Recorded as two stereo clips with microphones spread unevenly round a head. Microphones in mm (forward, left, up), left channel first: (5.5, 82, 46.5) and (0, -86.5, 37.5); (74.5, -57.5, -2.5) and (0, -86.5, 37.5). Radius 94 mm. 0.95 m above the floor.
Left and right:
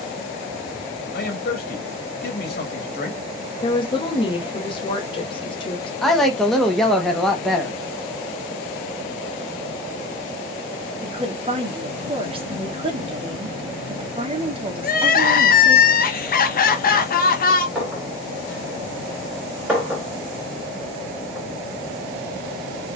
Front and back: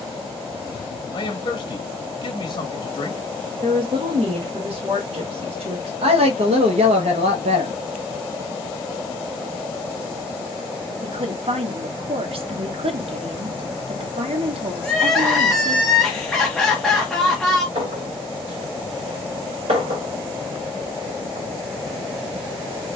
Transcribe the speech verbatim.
I am thirsty. Give me something to drink. There was little need for the swart gypsies to explain. I like the little yellowhead a lot better. We couldn't find you, of course, and we couldn't get in. But the fireman told us everyone was safe.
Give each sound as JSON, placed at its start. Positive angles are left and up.
{"t": 1.1, "sound": "a man speaking", "azimuth_deg": 55, "distance_m": 1.7}
{"t": 3.6, "sound": "a woman speaking", "azimuth_deg": 150, "distance_m": 1.3}
{"t": 6.0, "sound": "a woman speaking", "azimuth_deg": 180, "distance_m": 1.0}
{"t": 11.0, "sound": "a woman speaking", "azimuth_deg": -145, "distance_m": 1.6}
{"t": 14.8, "sound": "crying", "azimuth_deg": 80, "distance_m": 1.1}
{"t": 17.8, "sound": "a clink", "azimuth_deg": -175, "distance_m": 2.5}